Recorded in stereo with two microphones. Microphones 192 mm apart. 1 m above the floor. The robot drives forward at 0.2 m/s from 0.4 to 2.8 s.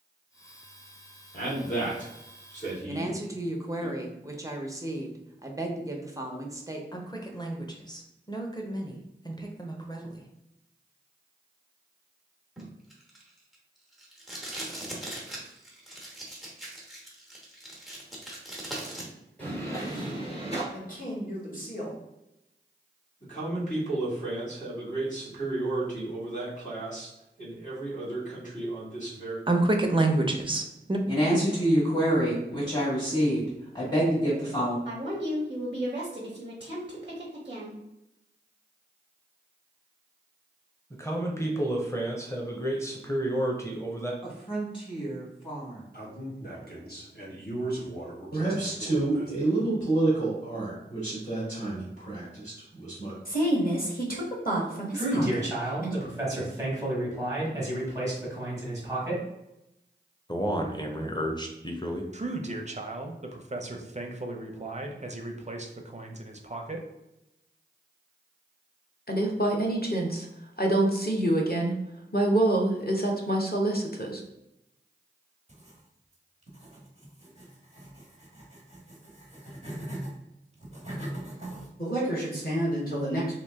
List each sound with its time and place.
1.3 s a man speaking: 45° left (ahead or behind), 1.6 m; by 3.9 s 35° left (ahead or behind), 1.8 m
2.9 s a woman speaking: 15° right (ahead or behind), 0.7 m
6.9 s a woman speaking: 20° left (ahead or behind), 0.6 m
12.6 s tape being pulled: centre (ahead or behind), 1.0 m
19.4 s footsteps: 10° left (ahead or behind), 1.4 m; by 20.6 s 35° left (ahead or behind), 1.2 m
20.7 s a woman speaking: 45° left (ahead or behind), 1.3 m
23.2 s a man speaking: 40° left (ahead or behind), 1.9 m
29.5 s a woman speaking: 25° right (ahead or behind), 0.5 m
31.1 s a woman speaking: 20° left (ahead or behind), 1.7 m
34.9 s a woman speaking: 30° right (ahead or behind), 0.7 m
40.9 s a man speaking: 15° left (ahead or behind), 0.6 m
44.2 s a woman speaking: 25° left (ahead or behind), 1.3 m
45.9 s a man speaking: 55° left (ahead or behind), 1.3 m
48.3 s a man speaking: 30° left (ahead or behind), 1.9 m
53.2 s a woman speaking: 50° left (ahead or behind), 1.1 m
54.9 s a man speaking: 10° right (ahead or behind), 1.2 m
60.3 s a man speaking: 25° left (ahead or behind), 0.5 m
62.1 s a man speaking: 35° right (ahead or behind), 0.5 m
69.1 s a woman speaking: 55° left (ahead or behind), 0.6 m
75.5 s writing: 35° right (ahead or behind), 0.9 m
81.8 s a man speaking: 50° left (ahead or behind), 0.9 m